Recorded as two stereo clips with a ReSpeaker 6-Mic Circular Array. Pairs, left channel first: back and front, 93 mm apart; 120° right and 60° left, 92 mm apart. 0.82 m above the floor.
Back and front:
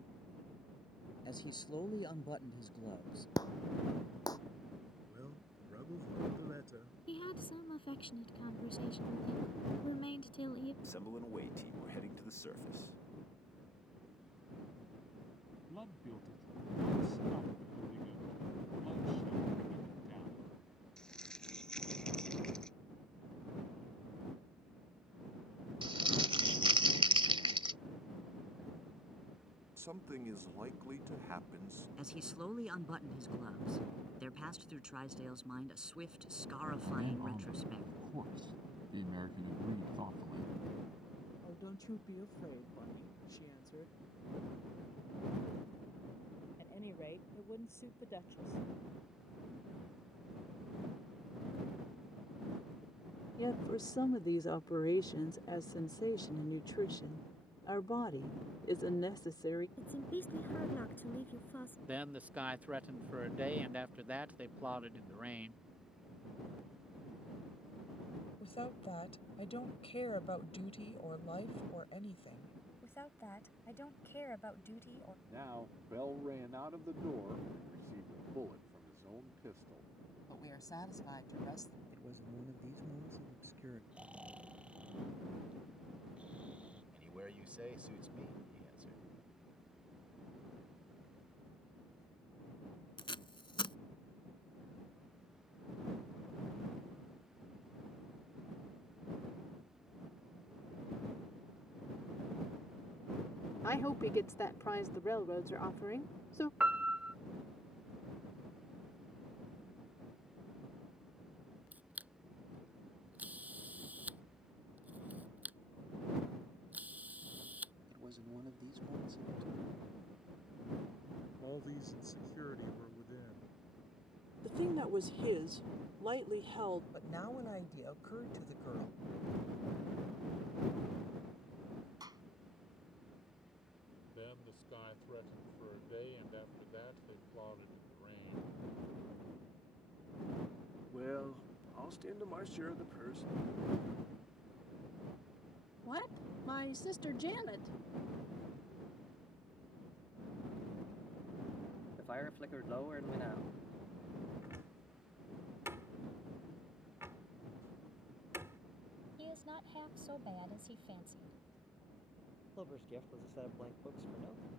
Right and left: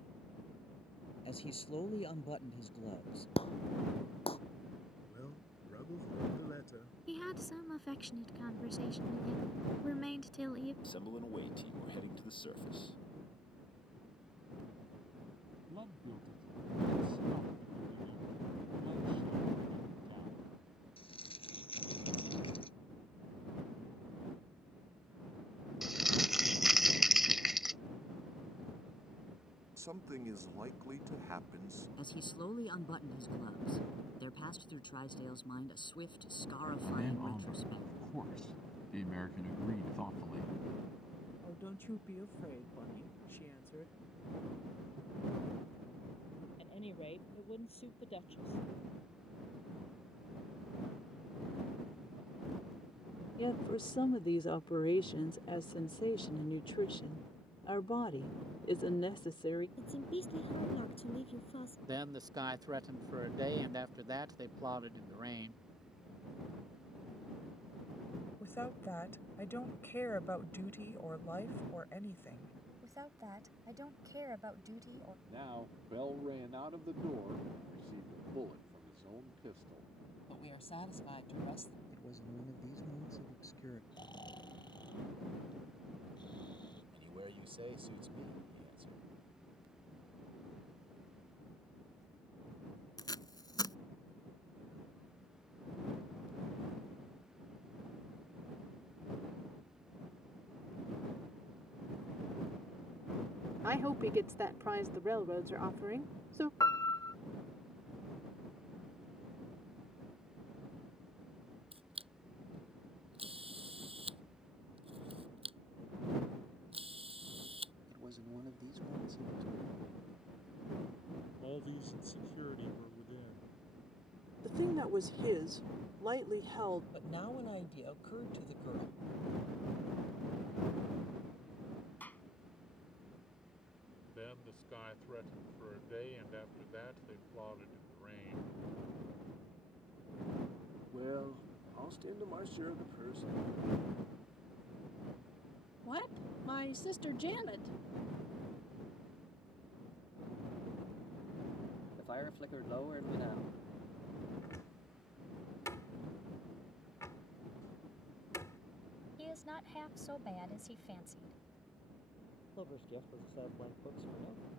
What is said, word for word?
As he slowly unbuttoned his gloves. Well, Ruggles wrote the letter. He had some affectionate conversation with him. Remained till evening. Assemble an away team. We're heading to the surface. Love built it. Stop it. Something is likely to happen. As he slowly unbuttoned his gloves, there passed through Trisdale's mind a swift, scarifying retrospect. Of course, the American agreed thoughtfully. Oh, don't you be afraid, Bunny, she answered. At any rate, it wouldn't suit the Duchess. Yet for some of these operations, as sensation and nutrition, our body is a necessary... It's a beastly hard luck to leave you fast. Then the sky threatened for a day, and after that they plodded in the rain. Without that, I don't care about duty or life or anything. Without that, I don't care about duty or... Now, Bell ran out of the door and received a bullet from his own pistol. But we are satisfied to rest them. It was in one of these moments of obscurity. Anywhere you say suits me, he answered. I hope he gets that prize the railroads are offering, so... In one of these moments of Baldy's and security were within. The thing that was his, lightly held, but now an idea occurred to the girl. Then the sky threatened for a day, and after that they plodded in the rain. Well, I'll stand to my share of the curse. What? My sister Janet. The fire flickered lower and went out. He is not half so bad as he fancied. Wilbur's gift was a set of blank books in the note.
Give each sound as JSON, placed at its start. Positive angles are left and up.
{"t": 1.2, "sound": "a man speaking", "azimuth_deg": -135}
{"t": 3.4, "sound": "an explosion", "azimuth_deg": -130}
{"t": 5.1, "sound": "a man speaking", "azimuth_deg": -60}
{"t": 7.1, "sound": "a woman speaking", "azimuth_deg": 150}
{"t": 10.8, "sound": "a man speaking", "azimuth_deg": -120}
{"t": 15.7, "sound": "a man speaking", "azimuth_deg": 90}
{"t": 21.0, "sound": "crumpling", "azimuth_deg": -95}
{"t": 25.8, "sound": "crumpling", "azimuth_deg": -25}
{"t": 29.8, "sound": "a man speaking", "azimuth_deg": 35}
{"t": 32.0, "sound": "a man speaking", "azimuth_deg": -80}
{"t": 36.8, "sound": "a man speaking", "azimuth_deg": -35}
{"t": 41.4, "sound": "a woman speaking", "azimuth_deg": -170}
{"t": 46.6, "sound": "a woman speaking", "azimuth_deg": -115}
{"t": 53.4, "sound": "a woman speaking", "azimuth_deg": -140}
{"t": 59.8, "sound": "a woman speaking", "azimuth_deg": -110}
{"t": 61.9, "sound": "a man speaking", "azimuth_deg": 70}
{"t": 68.4, "sound": "a woman speaking", "azimuth_deg": 175}
{"t": 72.8, "sound": "a woman speaking", "azimuth_deg": 115}
{"t": 75.2, "sound": "a man speaking", "azimuth_deg": 55}
{"t": 80.3, "sound": "a woman speaking", "azimuth_deg": -130}
{"t": 81.9, "sound": "a man speaking", "azimuth_deg": -65}
{"t": 83.9, "sound": "snoring", "azimuth_deg": -80}
{"t": 86.9, "sound": "a man speaking", "azimuth_deg": 75}
{"t": 93.0, "sound": "tape being pulled", "azimuth_deg": -160}
{"t": 103.6, "sound": "a woman speaking", "azimuth_deg": 120}
{"t": 106.6, "sound": "a piano", "azimuth_deg": -70}
{"t": 111.7, "sound": "a camera shutter", "azimuth_deg": 75}
{"t": 117.9, "sound": "a man speaking", "azimuth_deg": 25}
{"t": 121.4, "sound": "a man speaking", "azimuth_deg": -130}
{"t": 124.4, "sound": "a woman speaking", "azimuth_deg": 20}
{"t": 126.9, "sound": "a woman speaking", "azimuth_deg": -125}
{"t": 132.0, "sound": "a gunshot", "azimuth_deg": -45}
{"t": 134.1, "sound": "a man speaking", "azimuth_deg": 160}
{"t": 140.9, "sound": "a man speaking", "azimuth_deg": 85}
{"t": 145.8, "sound": "a woman speaking", "azimuth_deg": -140}
{"t": 152.0, "sound": "a man speaking", "azimuth_deg": -110}
{"t": 154.4, "sound": "a cupboard door", "azimuth_deg": -60}
{"t": 159.2, "sound": "a woman speaking", "azimuth_deg": -30}
{"t": 162.6, "sound": "a man speaking", "azimuth_deg": -90}